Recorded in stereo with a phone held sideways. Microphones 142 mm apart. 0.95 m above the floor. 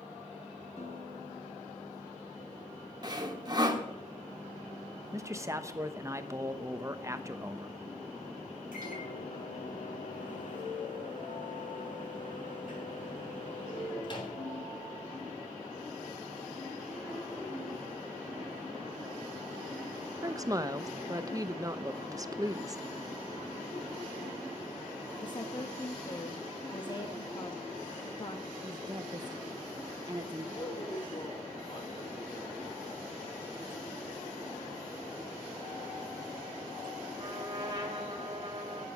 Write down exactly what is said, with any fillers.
Mister Sapsworth and I bowl over after over. Frank smiled, but he did not look displeased. The second thing told Jose and Carl thought was dead this week, and it's important.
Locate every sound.
0.8 s a guitar: 55° left (ahead or behind), 6.5 m
3.0 s sawing: 30° right (ahead or behind), 1.3 m
5.1 s a man speaking: 20° right (ahead or behind), 1.0 m
8.7 s a microwave: 65° left (ahead or behind), 6.5 m
14.0 s a microwave: 35° left (ahead or behind), 3 m
20.2 s a woman speaking: 25° right (ahead or behind), 0.5 m
25.2 s a woman speaking: 30° left (ahead or behind), 1.0 m
28.6 s a woman speaking: 30° right (ahead or behind), 0.7 m
30.6 s a man speaking: 35° left (ahead or behind), 2.5 m
37.2 s a trumpet: 25° right (ahead or behind), 3 m